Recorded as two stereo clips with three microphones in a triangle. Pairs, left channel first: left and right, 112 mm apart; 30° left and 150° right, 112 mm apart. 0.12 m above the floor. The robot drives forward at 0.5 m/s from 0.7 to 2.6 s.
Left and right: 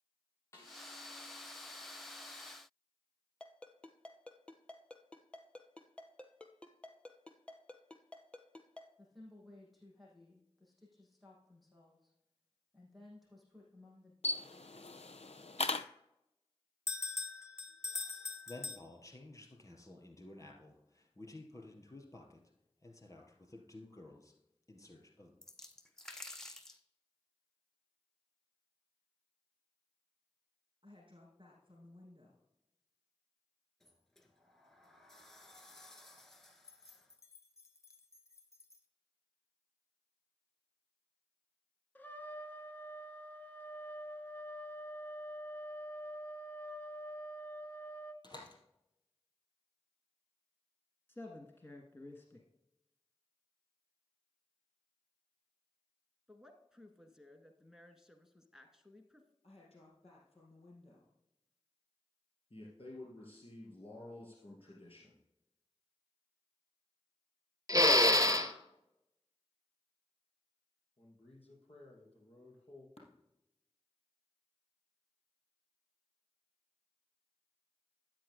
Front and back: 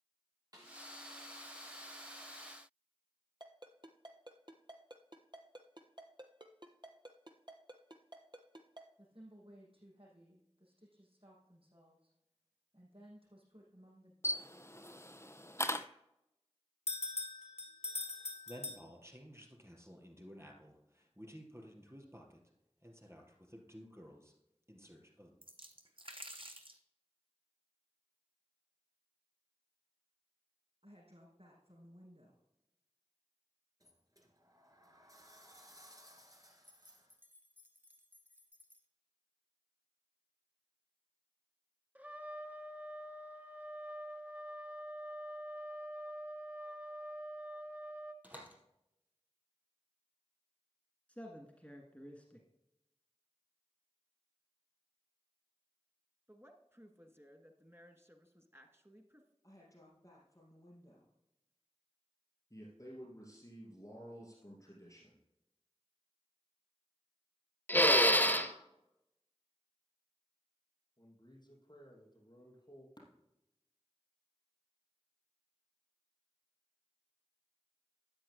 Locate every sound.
0.5 s a snare drum: 155° left, 3.5 m
3.4 s a ringtone: 170° left, 1.2 m
9.0 s a woman speaking: straight behind, 5 m
14.2 s a camera shutter: 90° left, 0.6 m
16.9 s a bell: 25° left, 1.5 m
18.5 s a man speaking: 145° left, 2.5 m
25.4 s a splash: 175° left, 1.1 m
30.8 s a woman speaking: 130° right, 4.5 m
33.8 s a sliding door: 175° left, 1.6 m
36.6 s keys jangling: 145° left, 1.3 m
42.0 s a trumpet: 150° left, 0.8 m
48.2 s a door slam: 135° left, 2.5 m
51.1 s a man speaking: 85° left, 1.6 m
56.3 s a woman speaking: 170° right, 1.3 m
59.4 s a woman speaking: 90° left, 4 m
62.5 s a man speaking: 85° left, 2.5 m
67.7 s a drill: 40° right, 0.9 m
71.0 s a man speaking: 75° left, 4 m
73.0 s tapping: 75° left, 3 m